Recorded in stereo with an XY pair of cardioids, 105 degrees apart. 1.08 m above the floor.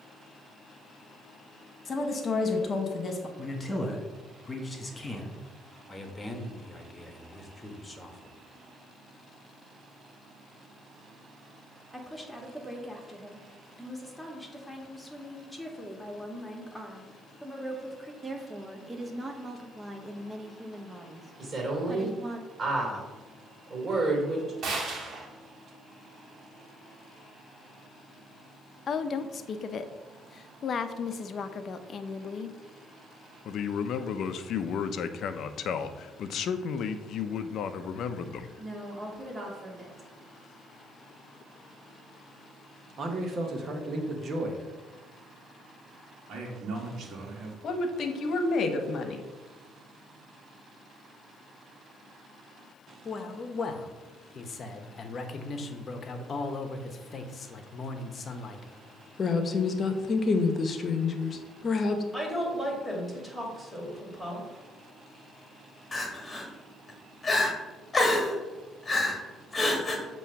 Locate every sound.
1.9 s a woman speaking: 40° left, 1.3 m
3.4 s a man speaking: 20° left, 1.8 m
5.9 s a man speaking: 15° left, 1.4 m
11.9 s a woman speaking: 5° left, 1.6 m
18.2 s a woman speaking: 20° right, 1.2 m
21.4 s a woman speaking: 35° right, 3 m
24.6 s a gunshot: 60° right, 1.8 m
28.9 s a woman speaking: 50° left, 0.7 m
33.5 s a man speaking: 65° left, 0.6 m
38.6 s a woman speaking: 35° right, 2.5 m
43.0 s a man speaking: 45° right, 1.4 m
46.3 s a man speaking: 60° right, 1.7 m
47.6 s a woman speaking: 60° left, 1.1 m
53.0 s a man speaking: 45° left, 0.9 m
59.2 s a woman speaking: 40° left, 1.0 m
62.1 s a woman speaking: 5° right, 3 m
65.9 s crying: 20° left, 1.5 m